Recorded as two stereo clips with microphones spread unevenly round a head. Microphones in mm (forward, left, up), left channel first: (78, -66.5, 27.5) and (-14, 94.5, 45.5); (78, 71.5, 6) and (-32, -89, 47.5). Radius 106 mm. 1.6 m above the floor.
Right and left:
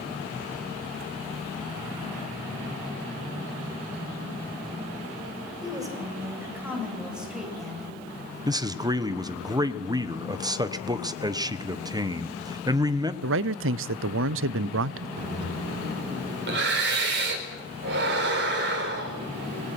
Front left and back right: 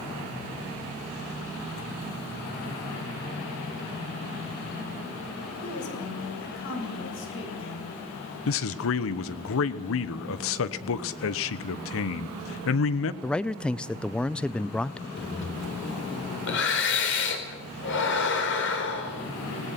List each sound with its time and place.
5.6 s a woman speaking: 50° left, 6.5 m; by 8.0 s 25° left, 8.5 m
8.5 s a man speaking: 50° left, 1.2 m
13.2 s a man speaking: 135° left, 0.6 m
15.2 s breathing: 95° left, 4 m